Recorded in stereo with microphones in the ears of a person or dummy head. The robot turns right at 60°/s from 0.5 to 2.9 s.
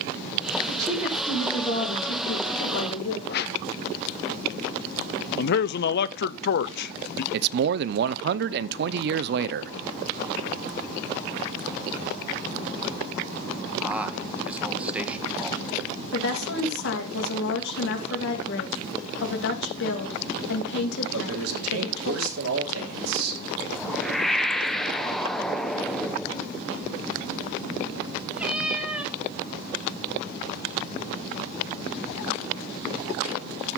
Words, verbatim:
And here's an electric torch. It's more than one hundred twenty years later. Ah, this old station hall. The vessel inside was a large hermaphrodite ring of a Dutch build and painted like a taint worse than all taints.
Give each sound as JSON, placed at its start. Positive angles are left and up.
{"t": 0.7, "sound": "a woman speaking", "azimuth_deg": -30, "distance_m": 5.0}
{"t": 3.3, "sound": "a whoosh", "side_deg": 60, "distance_m": 1.1}
{"t": 5.4, "sound": "a man speaking", "side_deg": 60, "distance_m": 0.6}
{"t": 7.3, "sound": "a man speaking", "side_deg": -60, "distance_m": 0.6}
{"t": 13.8, "sound": "a man speaking", "side_deg": -5, "distance_m": 1.5}
{"t": 16.1, "sound": "a woman speaking", "side_deg": 70, "distance_m": 2.5}
{"t": 21.1, "sound": "a man speaking", "side_deg": -85, "distance_m": 3.5}
{"t": 23.7, "sound": "a whoosh", "side_deg": 5, "distance_m": 1.0}
{"t": 28.4, "sound": "a cat meowing", "side_deg": 0, "distance_m": 3.0}